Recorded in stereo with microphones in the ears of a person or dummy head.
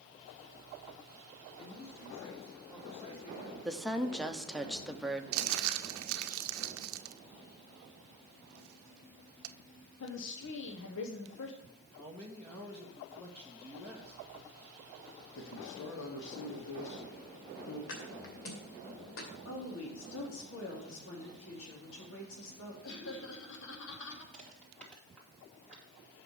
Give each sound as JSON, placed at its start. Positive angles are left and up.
{"t": 1.6, "sound": "a man speaking", "side_deg": 20, "distance_m": 4.0}
{"t": 3.6, "sound": "a woman speaking", "side_deg": -5, "distance_m": 0.7}
{"t": 5.3, "sound": "crumpling", "side_deg": -85, "distance_m": 0.6}
{"t": 10.0, "sound": "a woman speaking", "side_deg": 70, "distance_m": 1.1}
{"t": 11.6, "sound": "a man speaking", "side_deg": 15, "distance_m": 1.6}
{"t": 15.3, "sound": "a man speaking", "side_deg": 65, "distance_m": 2.0}
{"t": 17.9, "sound": "a thud", "side_deg": 65, "distance_m": 2.5}
{"t": 19.4, "sound": "a woman speaking", "side_deg": 75, "distance_m": 3.5}
{"t": 22.8, "sound": "laughter", "side_deg": 70, "distance_m": 2.5}
{"t": 24.3, "sound": "crushing", "side_deg": 10, "distance_m": 2.5}